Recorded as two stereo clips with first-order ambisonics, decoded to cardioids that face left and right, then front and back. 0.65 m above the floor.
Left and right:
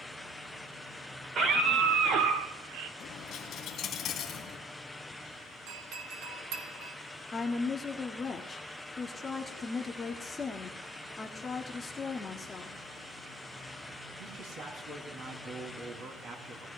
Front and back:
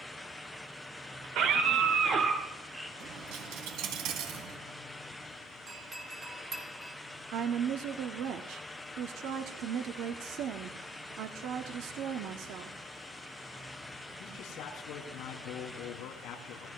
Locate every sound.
1.2 s a scream: 150° right, 2.5 m; by 2.9 s 90° right, 2 m
3.0 s a dropped coin: 150° left, 3 m
5.7 s a doorbell: 110° right, 2.5 m
7.3 s a woman speaking: 160° left, 1.0 m
14.2 s a man speaking: 40° right, 5 m